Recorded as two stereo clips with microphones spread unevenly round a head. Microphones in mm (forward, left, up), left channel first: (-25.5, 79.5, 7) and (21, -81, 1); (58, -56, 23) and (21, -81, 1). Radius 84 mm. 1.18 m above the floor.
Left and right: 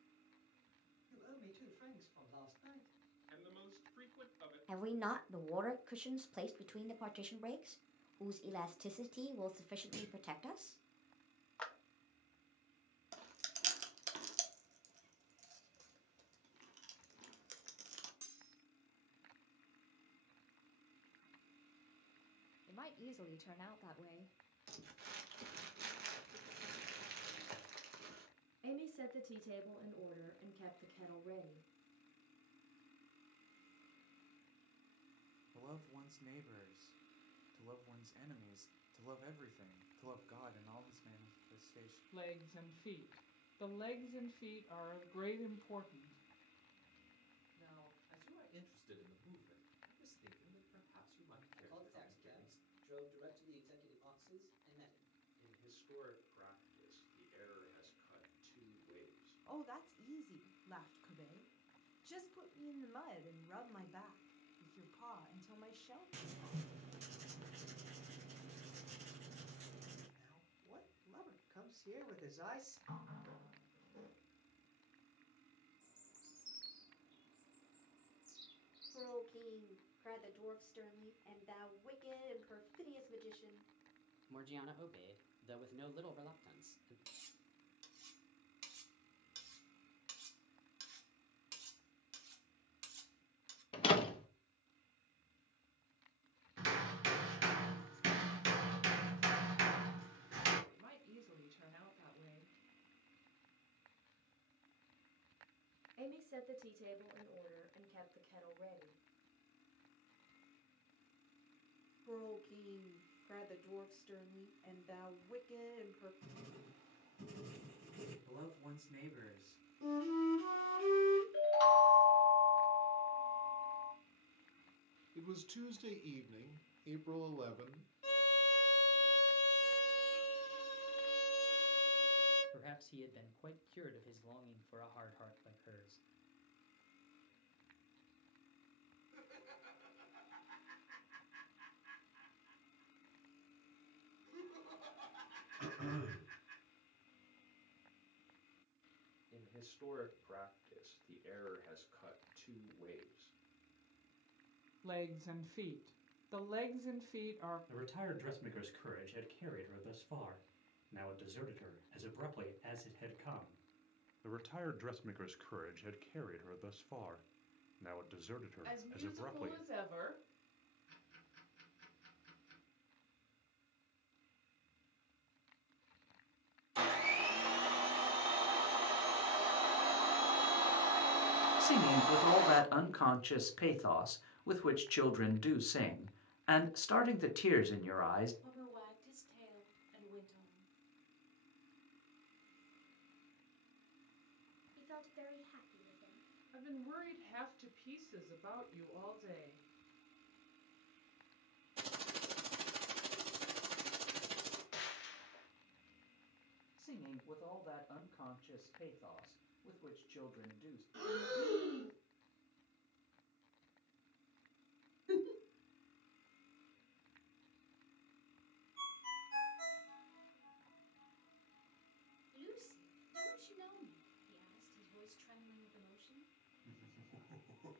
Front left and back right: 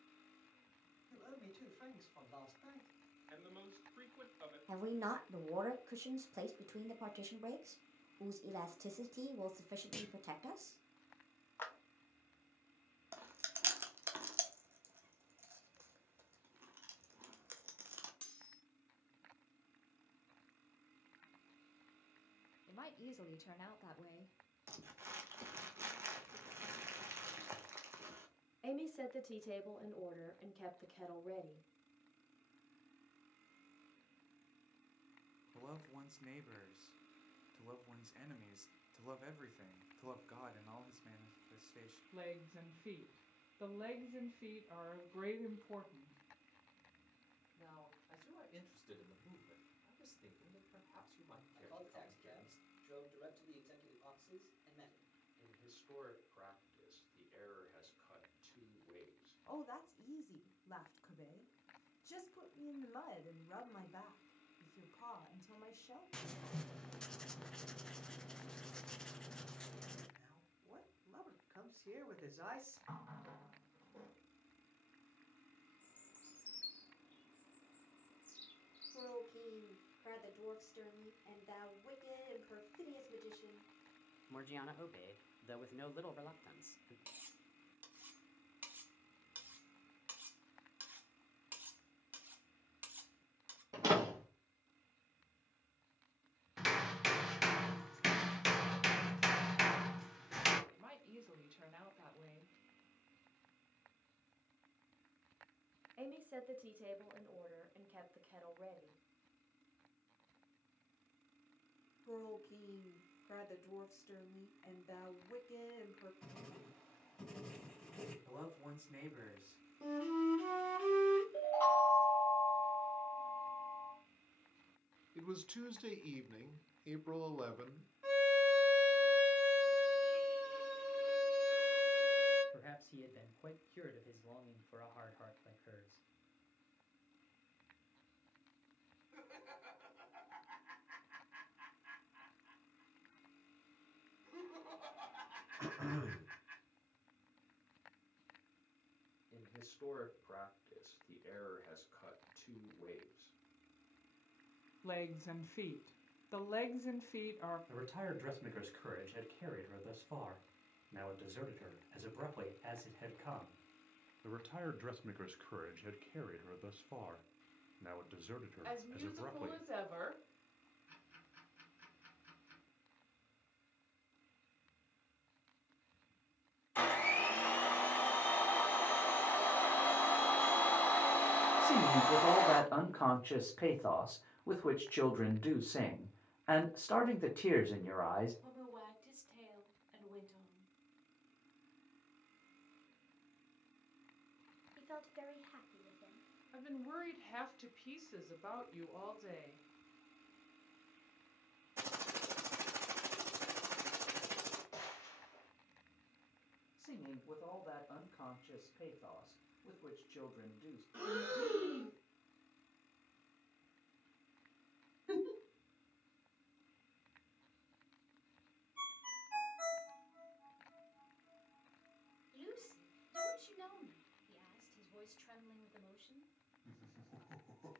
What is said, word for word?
You owe me two francs from last night. And the most frequent of it. Have we not the water cushions placed between the partition breaks, whose elasticity will sufficiently protect us? It might easily turn out that way. Amy set the tea table in order and kept the kettle ready. To love one's neighbors, to love one's enemies, to love everything, to love God in all his manifestations. Legs and feet. The legs and feet are of great importance. Now, as you are interested in the movement, I was thinking that perhaps you might care I called to the taxi cab, drove direct to the executive offices, and met him. In historic practice, the error has cut two ways. Oh, that's easy, laughed Cobbet. Just put me in the mud and rub my back with your paw until my shell comes off. Now, what lover comes here with his eyes? Cruel king, cried the dwarf sternly, and thou wicked and perfidious magician. Morgiana obeyed, though with no little reluctance. It might easily turn out that way. Amy set the tea table in order and kept the kettle ready. Cruel king, cried the dwarf sternly, and thou wicked and perfidious. To love one's neighbors. It was Tuesday evening, April eleventh. Perhaps he had been quite cured of his longing for a hard heart like hers. In historic practice, the error has cut two ways. Legs and feet. The legs and feet are... The retired dressmaker's courage had carried her thus far. Now it deserted her as abruptly as it had come. The retired dressmaker's courage had carried her thus far. Now it deserted her as, as abruptly as ever. Singing with all that unconscious pathos with which children do sing, and starting the tears in your eyes, Bummer wagged his tail and went on. He felt very happy with him. I've been worried half to pieces about you all day. Singing with all that unconscious pathos with which children do sing. Lucy, don't you know me? He asked, his voice trembling with emotion.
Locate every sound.
1.1 s a man speaking: 50° right, 3 m
3.3 s a man speaking: 90° right, 1.5 m
4.7 s a woman speaking: 160° right, 0.8 m
9.9 s a clunk: 60° right, 0.9 m
11.6 s a clap: 25° left, 0.7 m
13.1 s chewing: 120° right, 0.7 m
18.2 s cutlery clinking: straight ahead, 0.9 m
22.7 s a woman speaking: 35° left, 0.5 m
24.7 s crumpling: 110° right, 0.8 m
28.6 s a woman speaking: 60° right, 2 m
35.5 s a man speaking: 125° right, 0.6 m
42.1 s a woman speaking: 170° left, 0.8 m
47.6 s a man speaking: 70° right, 2.5 m
51.5 s a man speaking: 35° right, 2.5 m
55.4 s a man speaking: 80° right, 3 m
59.5 s a woman speaking: 15° left, 0.8 m
66.1 s writing: 70° right, 0.6 m
70.2 s a man speaking: 140° right, 1.2 m
72.9 s a running tap: 95° right, 2 m
75.8 s a bird: 10° right, 1.4 m
78.9 s a woman speaking: 25° left, 1.4 m
84.3 s a man speaking: 25° right, 0.6 m
87.1 s cutlery clinking: 80° right, 0.8 m
93.7 s a door slam: 165° left, 0.8 m
96.6 s hammering: 70° right, 1.1 m
100.7 s a woman speaking: 90° right, 1.4 m
106.0 s a woman speaking: 105° right, 1.2 m
112.1 s a woman speaking: 20° left, 1.5 m
116.2 s writing: 45° right, 3 m
118.2 s a man speaking: 90° right, 3 m
119.8 s a flute: 80° right, 1.9 m
121.3 s a chime: 80° left, 0.8 m
125.2 s a man speaking: 120° right, 0.7 m
128.0 s a violin: 160° left, 1.6 m
132.5 s a man speaking: 100° left, 0.5 m
139.1 s laughter: 95° right, 2 m
145.6 s throat clearing: 115° right, 1.9 m
149.3 s a man speaking: 5° left, 1.0 m
154.8 s a woman speaking: 5° right, 0.6 m
157.7 s a man speaking: 125° right, 1.6 m
164.2 s a man speaking: 155° right, 0.5 m
168.6 s a woman speaking: 115° right, 1.8 m
170.9 s ticking: 95° right, 3.5 m
176.8 s a blender: 15° right, 1.5 m
181.6 s a man speaking: 110° left, 0.9 m
188.4 s a woman speaking: 90° right, 2.5 m
194.8 s a woman speaking: 100° right, 1.6 m
196.5 s a woman speaking: 60° right, 1.0 m
201.8 s typing on a keyboard: 110° right, 0.7 m
204.7 s a gunshot: 80° left, 0.5 m
206.8 s a man speaking: 45° left, 1.2 m
210.9 s breathing: 100° right, 3 m
215.1 s a giggle: 65° right, 1.3 m
218.8 s a ringtone: 85° right, 2.5 m
222.3 s a woman speaking: 50° right, 3 m
226.6 s laughter: 45° right, 2.0 m